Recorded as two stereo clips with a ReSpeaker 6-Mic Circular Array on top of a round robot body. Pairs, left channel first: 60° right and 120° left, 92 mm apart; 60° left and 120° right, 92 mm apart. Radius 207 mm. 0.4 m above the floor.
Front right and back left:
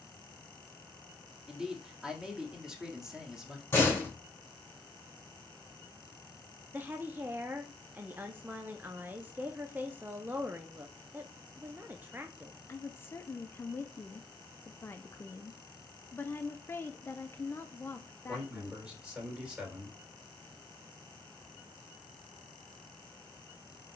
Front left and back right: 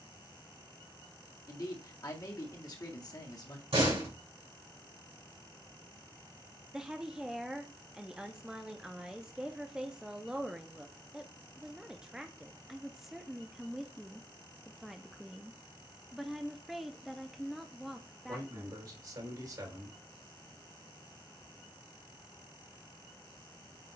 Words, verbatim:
Indeed, I may be indiscreet in saying as much. The heavy hair and the unsmiling eyes gave her face a lowering look that was not attractive. I would certainly come with you, replied the queen, but I am afraid that I cannot walk Point backwards. numbers seventy-seven.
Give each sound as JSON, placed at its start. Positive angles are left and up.
{"t": 1.5, "sound": "a man speaking", "azimuth_deg": 40, "distance_m": 1.8}
{"t": 3.7, "sound": "a door slam", "azimuth_deg": -125, "distance_m": 4.0}
{"t": 6.7, "sound": "a woman speaking", "azimuth_deg": 165, "distance_m": 0.8}
{"t": 12.7, "sound": "a woman speaking", "azimuth_deg": -35, "distance_m": 0.8}
{"t": 18.3, "sound": "a man speaking", "azimuth_deg": -160, "distance_m": 3.0}